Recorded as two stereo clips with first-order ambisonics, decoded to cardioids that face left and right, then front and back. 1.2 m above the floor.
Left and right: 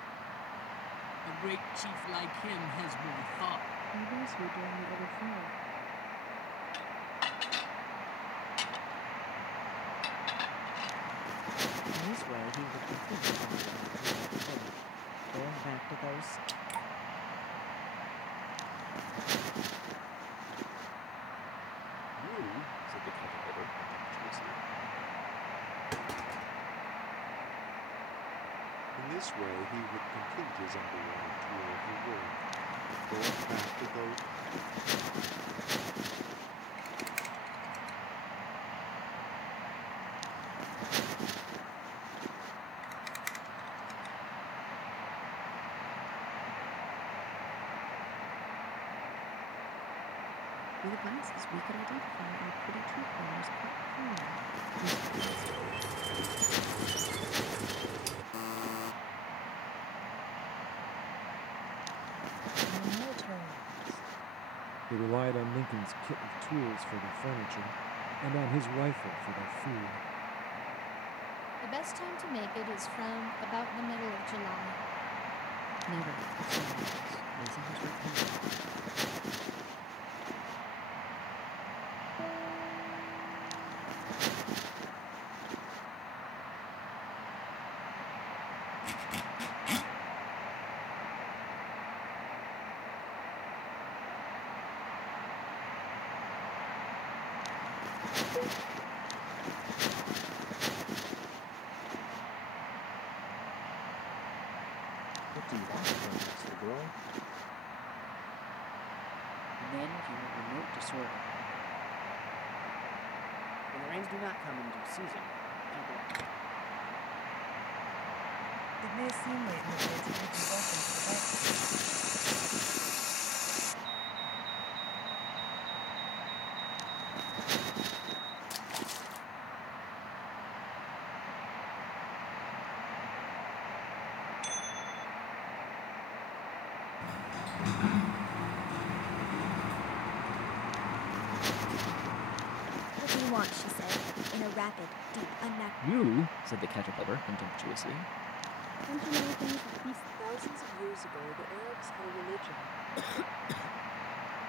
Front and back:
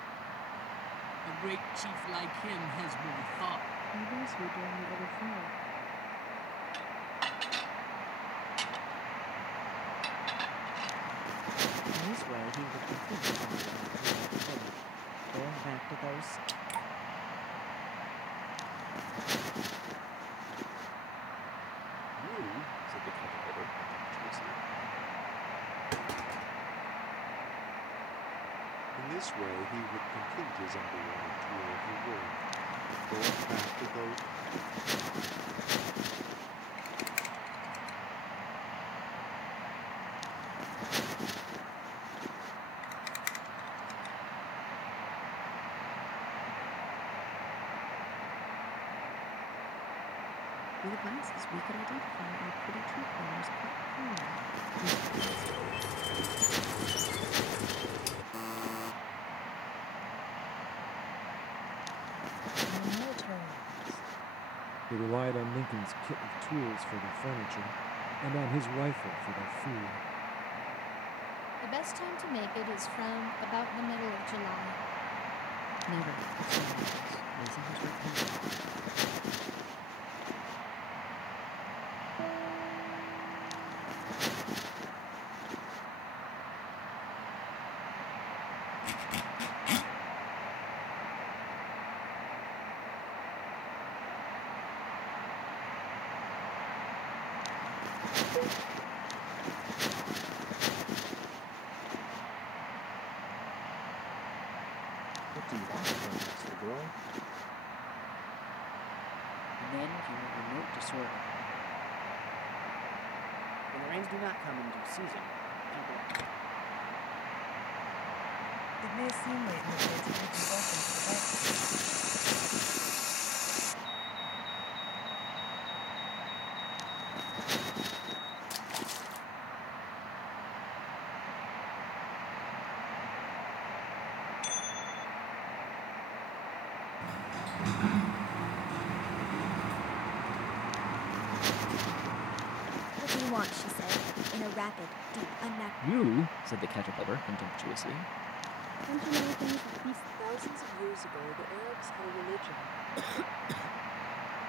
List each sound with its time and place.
1.2 s a man speaking: 110° left
3.9 s a woman speaking: 90° right
6.7 s dishes clattering: 115° left
11.9 s a man speaking: 130° left
16.5 s dripping: 145° right
22.2 s a man speaking: 105° left
25.9 s a clunk: 160° right
29.0 s a man speaking: 115° right
36.8 s a rattle: 5° right
42.8 s a rattle: 5° left
50.8 s a woman speaking: 80° right
55.1 s a squeak: 35° right
58.3 s a buzzer: 75° left
62.7 s a woman speaking: 35° right
64.9 s a man speaking: 105° right
71.6 s a woman speaking: 20° left
75.9 s a woman speaking: 15° right
82.2 s a guitar: 170° right
88.8 s a zipper: 10° left
98.3 s a cowbell: 175° left
105.3 s a man speaking: 95° left
109.6 s a man speaking: 40° right
113.7 s a man speaking: 175° right
116.1 s a door slam: 25° right
118.8 s a woman speaking: 45° right
120.3 s frying: 45° left
123.8 s a fire alarm: 75° right
128.5 s a splash: 35° left
134.4 s a bell: 15° right
137.0 s a sliding door: 125° left
143.0 s a woman speaking: 80° left
145.8 s a man speaking: 50° left
148.9 s a woman speaking: 175° right
150.2 s a woman speaking: 150° right
153.0 s a cough: 120° left